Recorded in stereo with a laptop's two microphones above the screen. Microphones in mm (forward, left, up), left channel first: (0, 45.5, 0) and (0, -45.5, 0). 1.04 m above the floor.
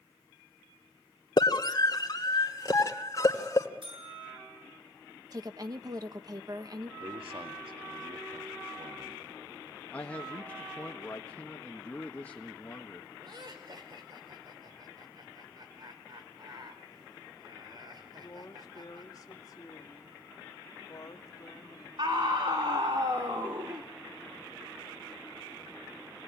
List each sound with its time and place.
1.4 s a scream: 50° left (ahead or behind), 2.5 m; by 3.7 s 35° left (ahead or behind), 3.5 m
3.8 s a buzzer: 65° right (ahead or behind), 10 m
5.3 s a woman speaking: 45° right (ahead or behind), 1.3 m
7.0 s a man speaking: 70° right (ahead or behind), 1.9 m
9.9 s a man speaking: 15° left (ahead or behind), 1.8 m
13.2 s laughter: 50° right (ahead or behind), 5 m
18.2 s a woman speaking: 40° left (ahead or behind), 2 m
22.0 s a scream: 60° right (ahead or behind), 3 m